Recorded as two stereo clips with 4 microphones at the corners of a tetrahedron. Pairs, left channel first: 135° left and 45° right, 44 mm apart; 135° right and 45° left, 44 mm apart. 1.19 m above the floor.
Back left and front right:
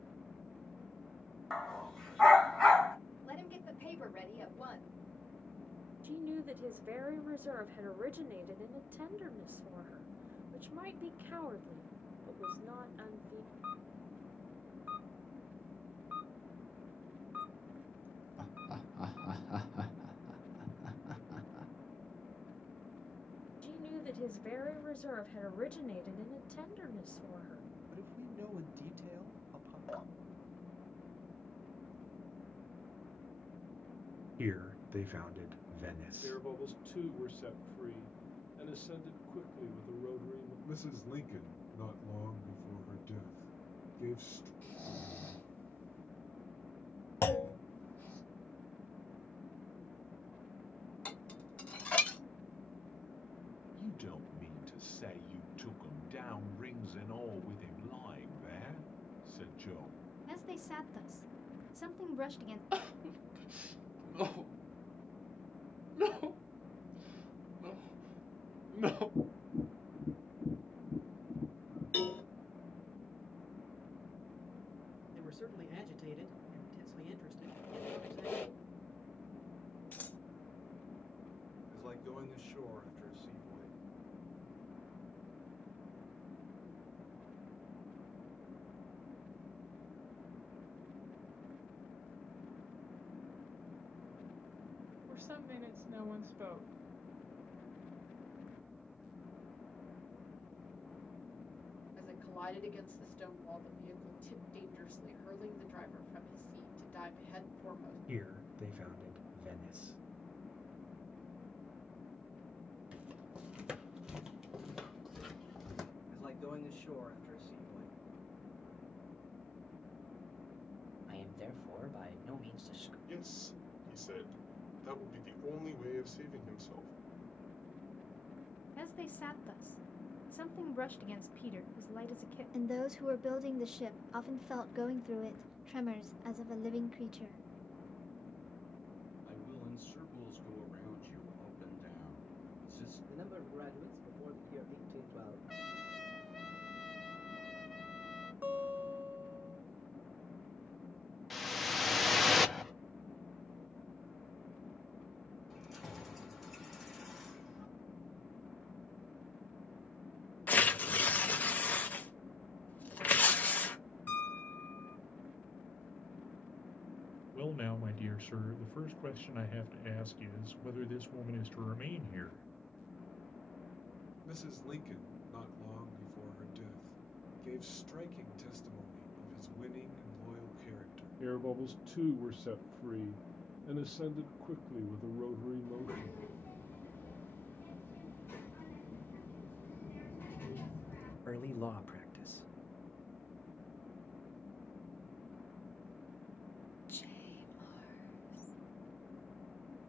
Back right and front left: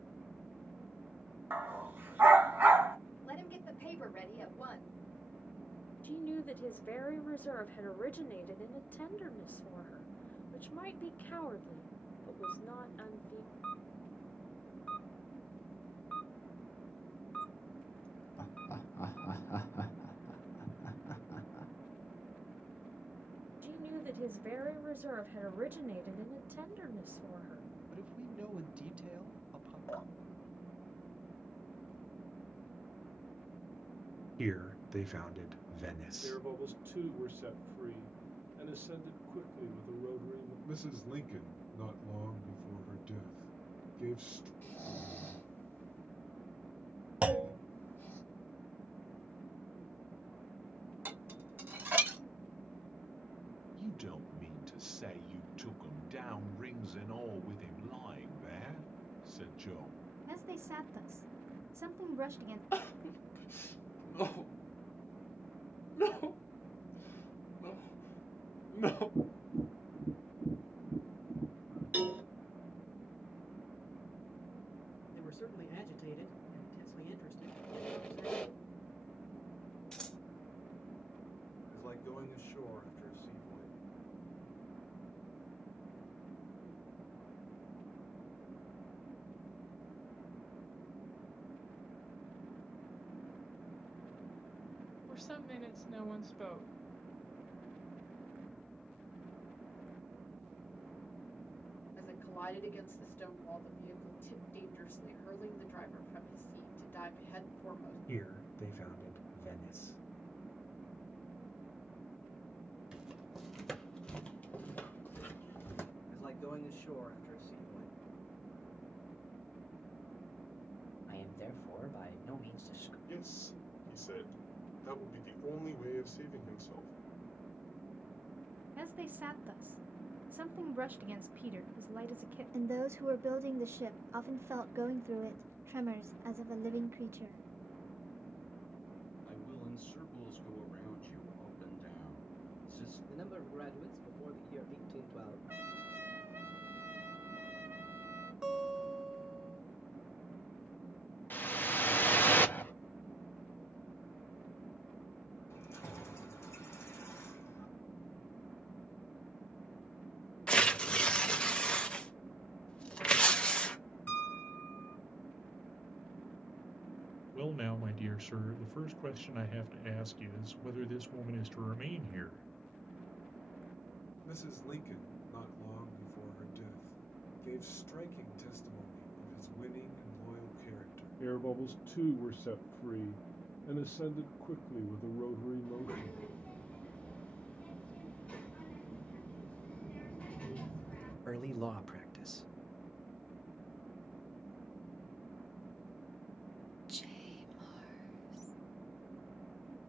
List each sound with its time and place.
1.5 s a dog barking: 45° left, 1.3 m
3.2 s a woman speaking: straight behind, 1.8 m
6.0 s a woman speaking: 85° right, 0.6 m
12.4 s a camera shutter: 70° right, 0.7 m
18.4 s laughter: 130° right, 0.5 m
23.6 s a woman speaking: 80° left, 0.8 m
27.9 s a man speaking: 15° right, 0.5 m
29.9 s dripping: 150° right, 1.7 m
34.4 s a man speaking: 40° right, 0.6 m
36.2 s a man speaking: 85° left, 1.0 m
40.6 s a man speaking: 115° left, 0.8 m
44.6 s snoring: 175° right, 1.2 m
47.2 s a clunk: 110° left, 0.6 m
51.0 s dishes clattering: 80° left, 1.4 m
53.8 s a man speaking: 120° left, 0.6 m
60.3 s a woman speaking: 45° left, 0.6 m
62.7 s crying: 105° right, 0.6 m
69.2 s tapping: 155° left, 1.6 m
71.9 s a cowbell: 85° left, 1.2 m
75.1 s a man speaking: 130° right, 1.7 m
77.4 s a squeak: 160° left, 1.4 m
79.9 s scissors: 155° left, 0.6 m
81.7 s a man speaking: 140° right, 1.4 m
95.1 s a woman speaking: 50° right, 0.8 m
102.0 s a woman speaking: 170° right, 1.7 m
108.1 s a man speaking: 110° right, 0.9 m
112.9 s footsteps: 5° right, 1.4 m; by 115.9 s 140° right, 2 m
116.1 s a man speaking: 155° right, 1.2 m
121.1 s a man speaking: 130° right, 1.4 m
123.1 s a man speaking: 150° right, 1.4 m
128.8 s a woman speaking: 90° left, 0.7 m
132.5 s a woman speaking: 30° left, 0.5 m
139.2 s a man speaking: 170° left, 1.9 m
143.1 s a man speaking: 45° right, 0.6 m
145.5 s a trumpet: 40° left, 0.8 m
148.4 s a guitar: 25° right, 0.5 m
151.3 s a whoosh: 140° right, 0.6 m
155.5 s keys jangling: 135° right, 1.2 m
160.5 s tearing paper: 165° left, 0.6 m
164.1 s a piano: 175° left, 2 m
167.3 s a man speaking: 130° left, 0.7 m
174.2 s a man speaking: 145° right, 1.1 m
181.2 s a man speaking: 125° right, 0.5 m
185.7 s a child speaking: 165° left, 1.5 m
191.2 s a man speaking: 150° left, 0.5 m
196.9 s whispering: 140° left, 1.1 m